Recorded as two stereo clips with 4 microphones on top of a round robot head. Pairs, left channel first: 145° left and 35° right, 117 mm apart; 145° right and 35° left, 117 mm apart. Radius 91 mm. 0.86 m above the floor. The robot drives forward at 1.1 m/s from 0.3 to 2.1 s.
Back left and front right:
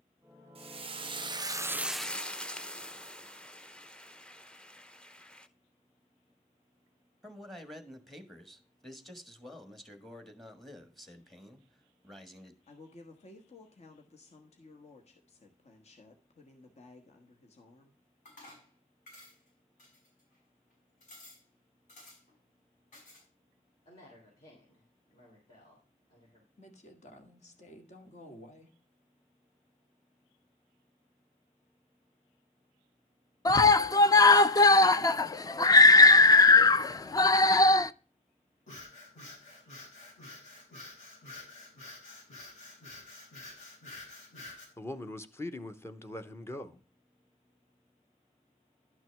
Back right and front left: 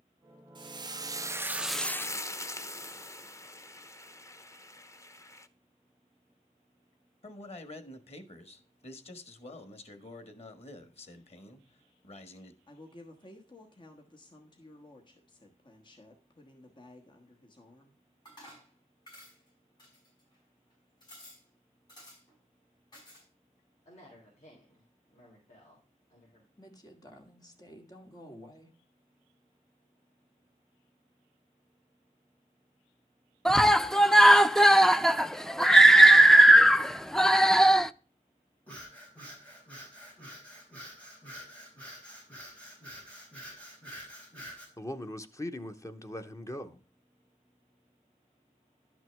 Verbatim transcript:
From what I read in the papers, it is just as well Mister Gore did not live, said Payne, rising to... I will give a faithful account of the sum to your lordship, said Planchet, putting the bag under his arm. A matter of opinion, murmured Belle, under her... Mitya, darling, stay, don't go away. Vai, astronauta! The woman was pleading with them to let him go.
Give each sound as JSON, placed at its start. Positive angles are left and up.
{"t": 0.6, "sound": "frying", "azimuth_deg": -10, "distance_m": 1.6}
{"t": 7.2, "sound": "a man speaking", "azimuth_deg": -125, "distance_m": 1.5}
{"t": 12.7, "sound": "a woman speaking", "azimuth_deg": 165, "distance_m": 1.3}
{"t": 18.2, "sound": "dishes clattering", "azimuth_deg": 155, "distance_m": 5.5}
{"t": 23.9, "sound": "a woman speaking", "azimuth_deg": 180, "distance_m": 3.5}
{"t": 26.6, "sound": "a woman speaking", "azimuth_deg": 155, "distance_m": 2.0}
{"t": 33.5, "sound": "a scream", "azimuth_deg": 130, "distance_m": 0.5}
{"t": 38.7, "sound": "breathing", "azimuth_deg": 135, "distance_m": 4.5}
{"t": 44.8, "sound": "a man speaking", "azimuth_deg": -170, "distance_m": 0.9}